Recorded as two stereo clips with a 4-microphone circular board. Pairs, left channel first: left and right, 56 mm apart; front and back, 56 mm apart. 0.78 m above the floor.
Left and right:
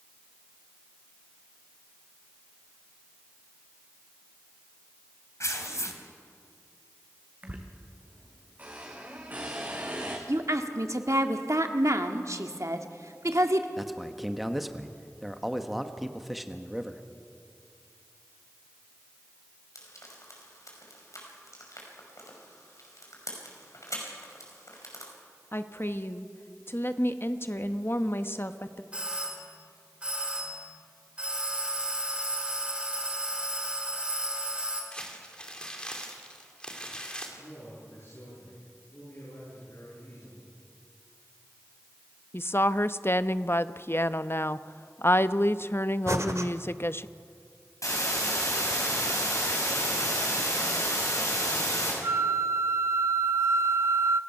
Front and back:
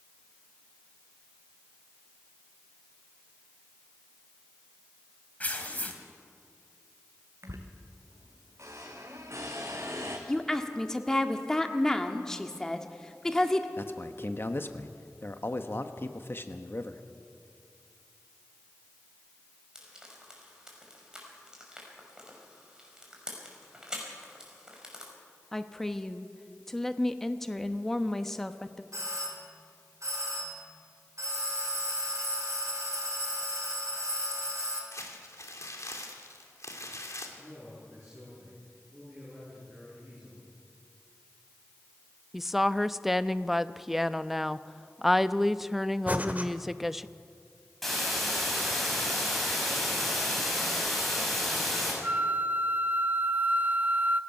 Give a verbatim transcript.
You asked me to bear with that man, she said, because he... That's why it came down this way. There are always a lot of people fishing in the river. I pray you to let me enter and warm myself at the... He saw her standing by the piano now, idly turning over music as she...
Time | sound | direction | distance
5.4 | tearing paper | 65° left | 2 m
7.4 | a squeak | 150° right | 2.5 m
10.3 | a woman speaking | 80° right | 1.5 m
13.8 | a man speaking | 5° right | 1.2 m
19.8 | frying | 105° left | 5 m
25.5 | a woman speaking | 85° left | 1.0 m
28.9 | a doorbell | 160° right | 4.5 m
34.9 | crumpling | 15° left | 2.5 m
37.4 | a man speaking | 100° left | 9.5 m
42.3 | a woman speaking | 95° left | 0.5 m
46.1 | breathing | 115° right | 1.3 m
47.8 | a hiss | 90° left | 6 m
52.0 | a flute | 120° right | 0.6 m